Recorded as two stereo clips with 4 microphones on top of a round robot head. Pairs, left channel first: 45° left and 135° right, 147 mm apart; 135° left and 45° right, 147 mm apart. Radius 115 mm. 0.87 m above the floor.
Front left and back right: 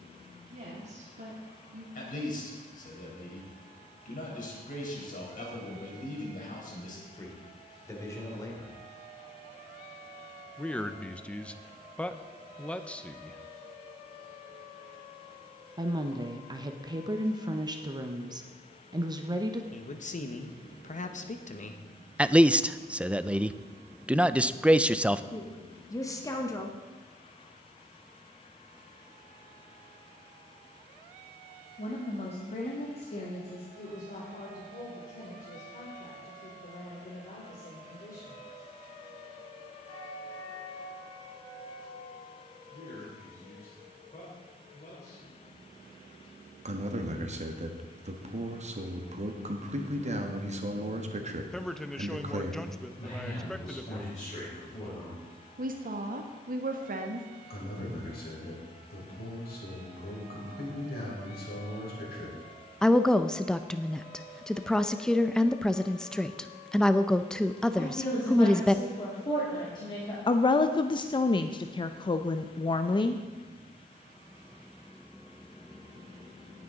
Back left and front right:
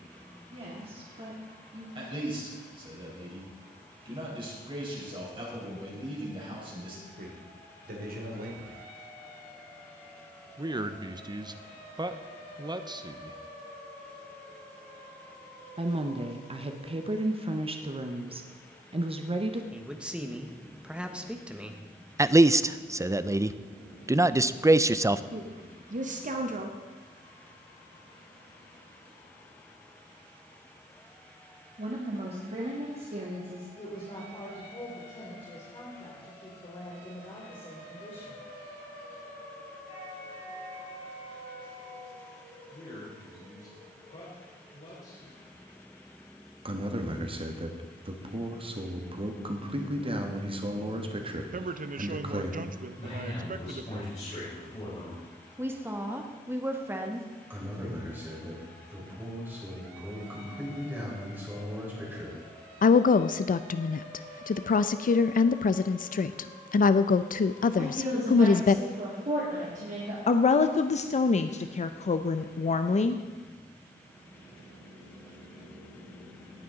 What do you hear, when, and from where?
0.5 s a woman speaking: 90° right, 3 m; by 1.9 s 110° right, 2.5 m
1.9 s a man speaking: 10° left, 4.5 m
7.2 s a man speaking: 25° right, 2.5 m
10.6 s a man speaking: 30° right, 0.9 m
15.8 s a woman speaking: 80° right, 1.1 m
19.7 s a man speaking: 35° left, 1.3 m
22.2 s a man speaking: 65° right, 0.5 m
25.3 s a woman speaking: 20° right, 1.2 m
31.8 s a woman speaking: straight ahead, 1.5 m
33.8 s a woman speaking: 80° left, 3 m
39.9 s a flute: 100° left, 6 m
42.7 s a man speaking: 95° left, 4 m
46.6 s a man speaking: 95° right, 1.6 m
51.5 s a man speaking: 40° right, 0.8 m
53.0 s a man speaking: 90° left, 5 m
55.6 s a woman speaking: 120° right, 1.4 m
57.5 s a man speaking: 30° left, 4.5 m
62.8 s a woman speaking: 130° left, 0.5 m
67.8 s a woman speaking: 15° right, 2.5 m
70.3 s a woman speaking: 100° left, 0.6 m